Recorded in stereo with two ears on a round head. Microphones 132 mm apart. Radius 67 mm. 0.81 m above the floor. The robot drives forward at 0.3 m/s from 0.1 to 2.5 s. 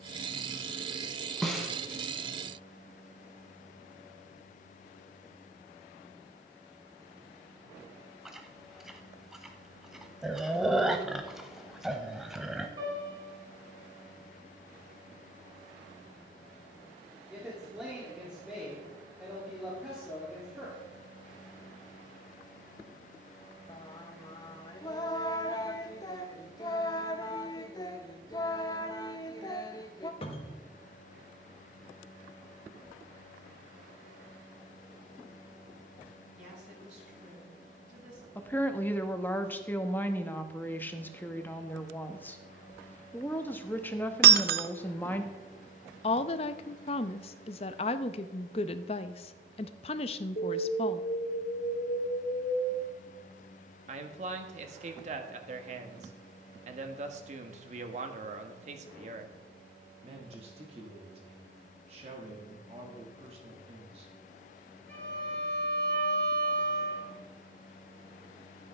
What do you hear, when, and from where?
1.4 s a snare drum: centre (ahead or behind), 1.4 m
8.2 s chewing: centre (ahead or behind), 0.8 m
12.8 s a piano: 30° right (ahead or behind), 3.5 m
17.3 s a woman speaking: 5° right (ahead or behind), 2.5 m
23.7 s singing: 25° left (ahead or behind), 0.7 m
30.2 s a cupboard door: 40° left (ahead or behind), 1.2 m
36.4 s a woman speaking: 55° right (ahead or behind), 5 m
38.4 s a woman speaking: 10° left (ahead or behind), 0.9 m
44.2 s breaking glass: 65° right (ahead or behind), 0.6 m
46.0 s a woman speaking: 40° left (ahead or behind), 0.5 m
50.4 s an alarm: 70° left (ahead or behind), 1.7 m
53.9 s a man speaking: 50° right (ahead or behind), 1.2 m
60.0 s a man speaking: 40° right (ahead or behind), 1.5 m
64.9 s a violin: 10° left (ahead or behind), 3 m